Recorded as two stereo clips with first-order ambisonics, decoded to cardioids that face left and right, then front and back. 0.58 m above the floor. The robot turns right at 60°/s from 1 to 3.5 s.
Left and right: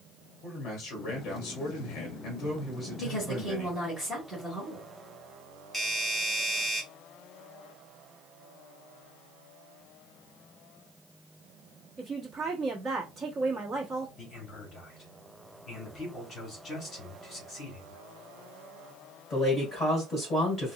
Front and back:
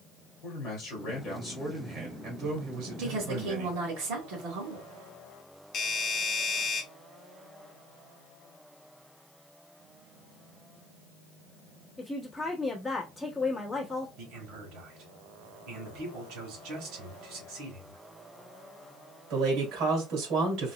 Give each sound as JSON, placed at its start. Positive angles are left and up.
{"t": 0.4, "sound": "a man speaking", "azimuth_deg": 40, "distance_m": 1.8}
{"t": 3.0, "sound": "a woman speaking", "azimuth_deg": 150, "distance_m": 2.5}
{"t": 5.7, "sound": "a doorbell", "azimuth_deg": 0, "distance_m": 1.4}
{"t": 12.0, "sound": "a woman speaking", "azimuth_deg": -85, "distance_m": 1.2}
{"t": 14.2, "sound": "a man speaking", "azimuth_deg": 155, "distance_m": 2.5}
{"t": 19.3, "sound": "a man speaking", "azimuth_deg": 160, "distance_m": 2.0}